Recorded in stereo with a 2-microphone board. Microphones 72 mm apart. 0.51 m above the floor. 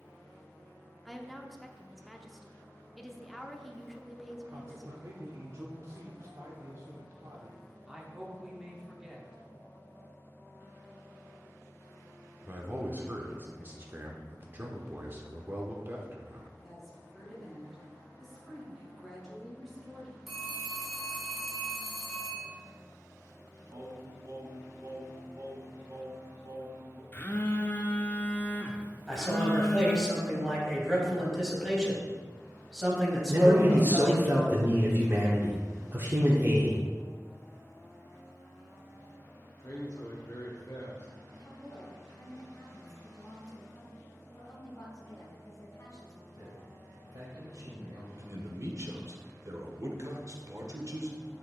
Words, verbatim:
I am now expecting His Majesty. It is the hour he usually pays me a visit. I hope we may forget. I've always heard, Missus Graham, German boys are well looked after. As Ferdinand, the spring had gradually restored him. I saw on her face something like a dreadful anticipation. Something that never even still felt the need of humanity, of human aid. Things are very fast. In the meat shops, there are woodcocks, partridges,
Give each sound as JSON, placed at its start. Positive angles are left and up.
{"t": 1.1, "sound": "a woman speaking", "side_deg": 0, "distance_m": 0.7}
{"t": 4.5, "sound": "a man speaking", "side_deg": -45, "distance_m": 1.1}
{"t": 7.9, "sound": "a man speaking", "side_deg": -10, "distance_m": 1.3}
{"t": 12.4, "sound": "a man speaking", "side_deg": -30, "distance_m": 1.0}
{"t": 16.6, "sound": "a woman speaking", "side_deg": 5, "distance_m": 3.0}
{"t": 20.3, "sound": "a phone ringing", "side_deg": -5, "distance_m": 2.5}
{"t": 23.7, "sound": "singing", "side_deg": -45, "distance_m": 1.5}
{"t": 27.1, "sound": "a phone buzzing", "side_deg": 25, "distance_m": 0.8}
{"t": 29.1, "sound": "a man speaking", "side_deg": 0, "distance_m": 3.0}
{"t": 33.3, "sound": "a man speaking", "side_deg": -35, "distance_m": 1.2}
{"t": 39.6, "sound": "a man speaking", "side_deg": 45, "distance_m": 1.4}
{"t": 41.3, "sound": "a woman speaking", "side_deg": 50, "distance_m": 3.5}
{"t": 46.3, "sound": "a man speaking", "side_deg": -65, "distance_m": 3.0}
{"t": 48.2, "sound": "a man speaking", "side_deg": -45, "distance_m": 1.2}